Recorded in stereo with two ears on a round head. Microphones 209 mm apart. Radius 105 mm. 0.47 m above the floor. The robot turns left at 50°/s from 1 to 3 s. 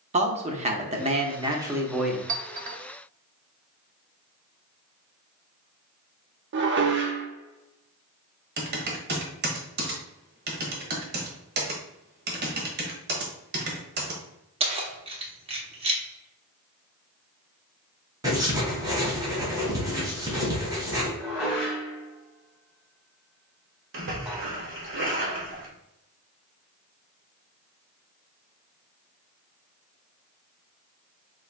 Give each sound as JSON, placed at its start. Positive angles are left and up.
{"t": 0.1, "sound": "a man speaking", "azimuth_deg": -120, "distance_m": 0.8}
{"t": 2.3, "sound": "a clink", "side_deg": -35, "distance_m": 0.8}
{"t": 6.5, "sound": "dishes clattering", "side_deg": -45, "distance_m": 0.7}
{"t": 8.6, "sound": "typing on a keyboard", "side_deg": -45, "distance_m": 1.2}
{"t": 14.6, "sound": "keys jangling", "side_deg": -25, "distance_m": 0.8}
{"t": 18.2, "sound": "writing", "side_deg": -15, "distance_m": 1.9}
{"t": 21.2, "sound": "dishes clattering", "side_deg": 0, "distance_m": 2.0}
{"t": 23.9, "sound": "a splash", "side_deg": -55, "distance_m": 1.4}